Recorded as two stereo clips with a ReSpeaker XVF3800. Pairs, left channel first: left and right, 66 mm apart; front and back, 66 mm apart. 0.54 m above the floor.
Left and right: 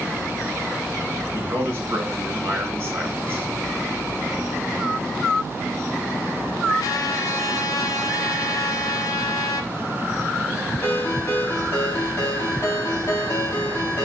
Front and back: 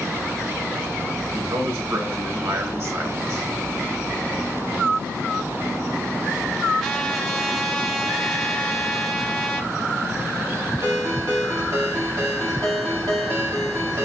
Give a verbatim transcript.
What was brilliant in Myron's silence.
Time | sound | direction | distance
1.3 | a man speaking | 145° right | 2.5 m
6.8 | a trumpet | 85° left | 0.8 m
10.8 | a ringtone | 140° left | 1.3 m